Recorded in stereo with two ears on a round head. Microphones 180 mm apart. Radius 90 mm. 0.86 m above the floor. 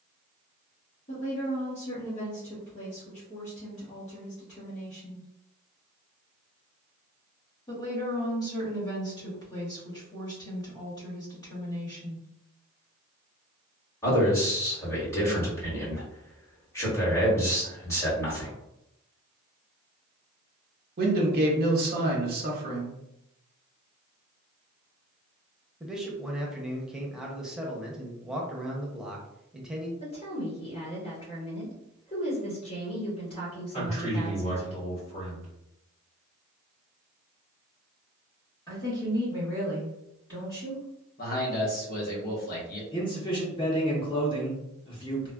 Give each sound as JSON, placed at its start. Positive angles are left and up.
{"t": 1.1, "sound": "a woman speaking", "side_deg": 35, "distance_m": 0.9}
{"t": 7.7, "sound": "a woman speaking", "side_deg": 20, "distance_m": 1.4}
{"t": 14.0, "sound": "a man speaking", "side_deg": 15, "distance_m": 1.9}
{"t": 21.0, "sound": "a man speaking", "side_deg": -50, "distance_m": 1.0}
{"t": 25.8, "sound": "a man speaking", "side_deg": -5, "distance_m": 0.7}
{"t": 30.0, "sound": "a woman speaking", "side_deg": 30, "distance_m": 2.0}
{"t": 33.7, "sound": "a man speaking", "side_deg": 30, "distance_m": 2.0}
{"t": 38.7, "sound": "a woman speaking", "side_deg": 20, "distance_m": 1.6}
{"t": 41.2, "sound": "a man speaking", "side_deg": 45, "distance_m": 1.1}
{"t": 42.9, "sound": "a man speaking", "side_deg": 25, "distance_m": 0.7}